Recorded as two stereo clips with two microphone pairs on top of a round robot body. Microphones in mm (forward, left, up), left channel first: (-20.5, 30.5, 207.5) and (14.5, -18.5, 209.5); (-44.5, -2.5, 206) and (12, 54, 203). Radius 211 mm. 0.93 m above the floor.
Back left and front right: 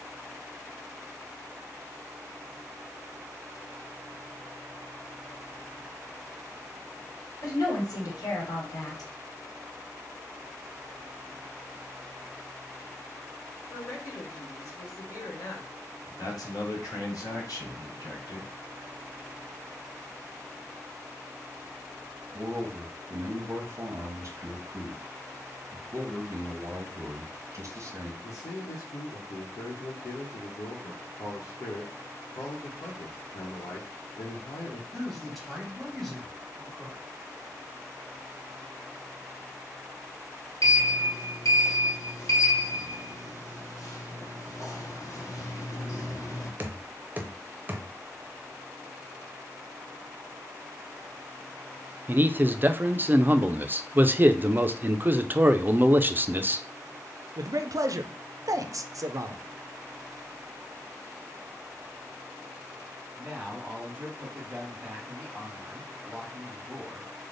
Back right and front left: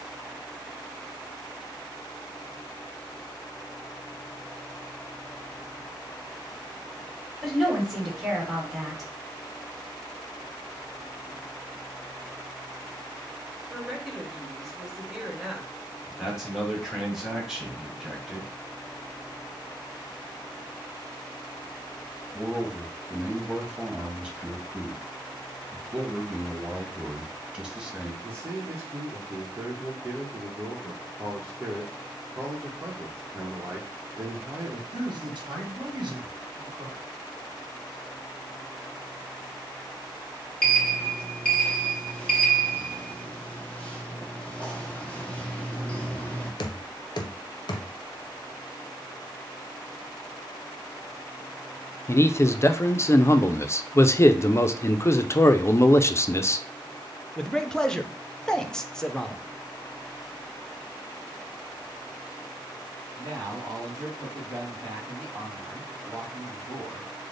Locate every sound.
7.4 s a woman speaking: 130° left, 1.5 m
13.7 s a woman speaking: 135° left, 1.5 m
16.1 s a man speaking: 130° left, 1.5 m
22.3 s a man speaking: 30° right, 1.2 m
28.2 s a man speaking: 110° left, 0.9 m
34.9 s a man speaking: 35° left, 1.7 m
40.6 s a sliding door: 150° left, 1.1 m
46.6 s knocking: 120° right, 0.6 m
52.1 s a man speaking: 95° right, 0.5 m
57.4 s a man speaking: 50° right, 0.6 m
63.2 s a man speaking: 10° left, 1.7 m